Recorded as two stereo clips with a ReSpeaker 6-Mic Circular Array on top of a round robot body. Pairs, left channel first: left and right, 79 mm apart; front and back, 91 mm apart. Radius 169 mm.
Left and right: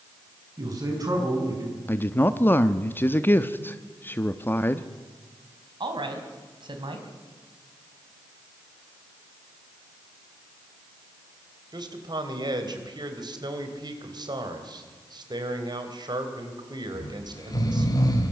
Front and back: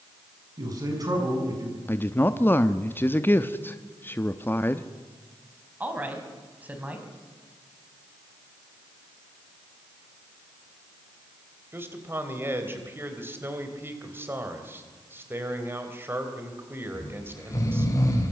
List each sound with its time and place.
0.6 s a man speaking: 130° right, 7 m
1.9 s a woman speaking: 50° left, 1.2 m
5.8 s a woman speaking: 105° right, 4 m
11.7 s a man speaking: 115° right, 3.5 m
16.9 s snoring: 55° left, 4.5 m